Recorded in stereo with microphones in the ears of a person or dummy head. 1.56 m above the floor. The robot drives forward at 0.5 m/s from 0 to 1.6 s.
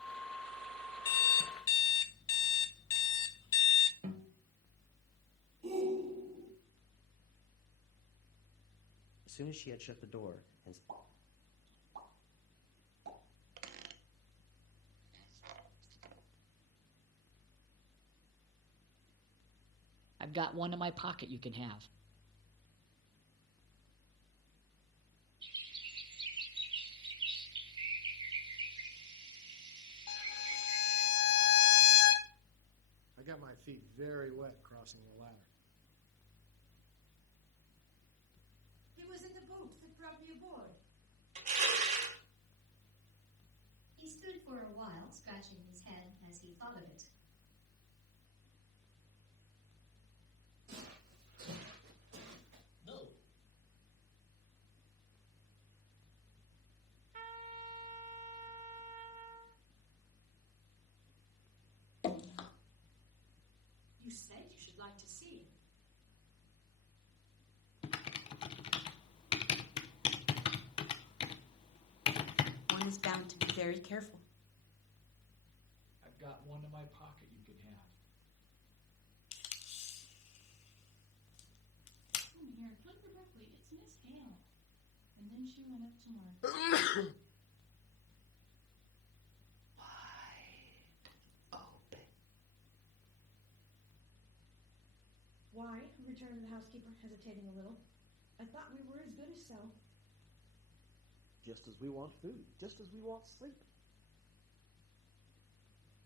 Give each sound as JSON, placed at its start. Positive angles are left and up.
{"t": 1.1, "sound": "an alarm clock", "side_deg": 20, "distance_m": 0.9}
{"t": 4.0, "sound": "a guitar", "side_deg": -40, "distance_m": 1.8}
{"t": 5.6, "sound": "a shout", "side_deg": -35, "distance_m": 2.0}
{"t": 9.3, "sound": "a man speaking", "side_deg": 50, "distance_m": 0.5}
{"t": 10.9, "sound": "a pop", "side_deg": -65, "distance_m": 6.0}
{"t": 13.6, "sound": "a squeak", "side_deg": -50, "distance_m": 0.8}
{"t": 20.2, "sound": "a man speaking", "side_deg": -30, "distance_m": 0.5}
{"t": 25.4, "sound": "a bird", "side_deg": -30, "distance_m": 2.0}
{"t": 30.1, "sound": "a violin", "side_deg": 80, "distance_m": 1.1}
{"t": 33.2, "sound": "a man speaking", "side_deg": -75, "distance_m": 0.9}
{"t": 39.0, "sound": "a woman speaking", "side_deg": -85, "distance_m": 6.0}
{"t": 41.4, "sound": "crushing", "side_deg": -40, "distance_m": 2.0}
{"t": 44.0, "sound": "a woman speaking", "side_deg": -80, "distance_m": 6.5}
{"t": 50.7, "sound": "footsteps", "side_deg": -45, "distance_m": 5.5}
{"t": 52.8, "sound": "a man speaking", "side_deg": 60, "distance_m": 4.5}
{"t": 57.1, "sound": "a trumpet", "side_deg": -40, "distance_m": 1.0}
{"t": 62.0, "sound": "dripping", "side_deg": 25, "distance_m": 1.2}
{"t": 64.0, "sound": "a woman speaking", "side_deg": -80, "distance_m": 4.5}
{"t": 67.8, "sound": "typing on a keyboard", "side_deg": 30, "distance_m": 0.8}
{"t": 72.7, "sound": "a woman speaking", "side_deg": 70, "distance_m": 1.2}
{"t": 76.0, "sound": "a man speaking", "side_deg": -25, "distance_m": 2.0}
{"t": 79.3, "sound": "tape being pulled", "side_deg": 35, "distance_m": 1.4}
{"t": 82.3, "sound": "a woman speaking", "side_deg": -80, "distance_m": 3.5}
{"t": 86.4, "sound": "a sneeze", "side_deg": 60, "distance_m": 0.7}
{"t": 89.8, "sound": "whispering", "side_deg": -65, "distance_m": 3.5}
{"t": 95.5, "sound": "a woman speaking", "side_deg": -35, "distance_m": 1.7}
{"t": 101.4, "sound": "a man speaking", "side_deg": -20, "distance_m": 0.7}